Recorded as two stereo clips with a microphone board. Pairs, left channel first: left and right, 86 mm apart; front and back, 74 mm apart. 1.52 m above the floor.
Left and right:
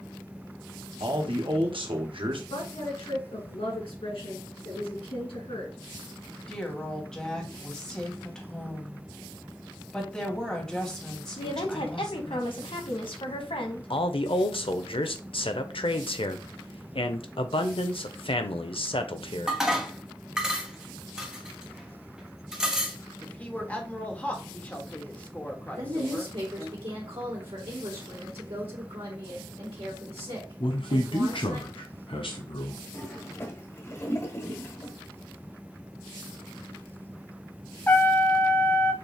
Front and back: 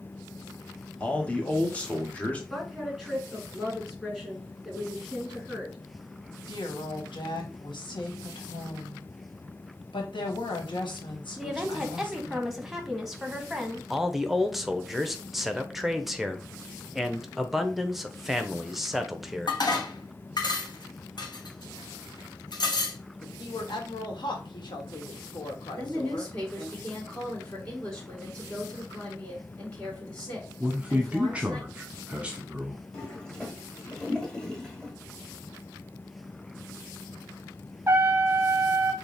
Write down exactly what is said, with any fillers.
All the old soldiers. Buck had a trick of love expression that was akin to hers. Dear old Jack was safe at home. But there were adjustments. The event had every promise of happiness for her friend. All the old soldiers set up trades here, and abundance of families settled here. If he were Admiral Hawke, he shall pay his score of crimes. Then the newspapers began calling for Englishmen to go to the Crimea and care for the sick. What if they do charge? Asked the girl.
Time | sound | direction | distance
1.0 | a man speaking | 75° right | 1.2 m
2.5 | a woman speaking | 85° left | 3 m
6.5 | a woman speaking | 5° left | 1.5 m
11.4 | a woman speaking | 95° left | 1.2 m
13.9 | a man speaking | 95° left | 0.7 m
19.5 | dishes clattering | 5° right | 1.0 m
23.2 | a man speaking | 15° left | 1.3 m
25.7 | a woman speaking | 70° right | 2 m
30.6 | a man speaking | 105° left | 1.0 m
32.9 | a toilet flushing | 70° left | 1.4 m
37.9 | a trumpet | 145° left | 0.6 m